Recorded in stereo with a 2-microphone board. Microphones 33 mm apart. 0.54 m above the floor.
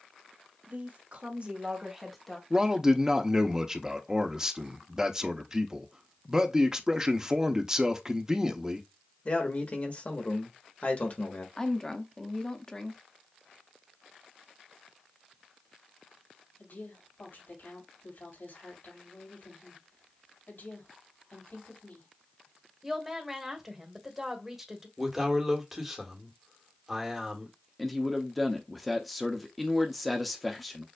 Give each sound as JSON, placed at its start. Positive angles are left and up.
{"t": 0.7, "sound": "a woman speaking", "side_deg": -60, "distance_m": 2.5}
{"t": 2.5, "sound": "a man speaking", "side_deg": -15, "distance_m": 0.8}
{"t": 9.2, "sound": "a man speaking", "side_deg": 45, "distance_m": 1.4}
{"t": 11.6, "sound": "a woman speaking", "side_deg": 20, "distance_m": 0.9}
{"t": 16.6, "sound": "a woman speaking", "side_deg": 70, "distance_m": 3.5}
{"t": 22.8, "sound": "a woman speaking", "side_deg": -10, "distance_m": 1.6}
{"t": 25.0, "sound": "a man speaking", "side_deg": -10, "distance_m": 1.7}
{"t": 27.8, "sound": "a man speaking", "side_deg": 0, "distance_m": 0.7}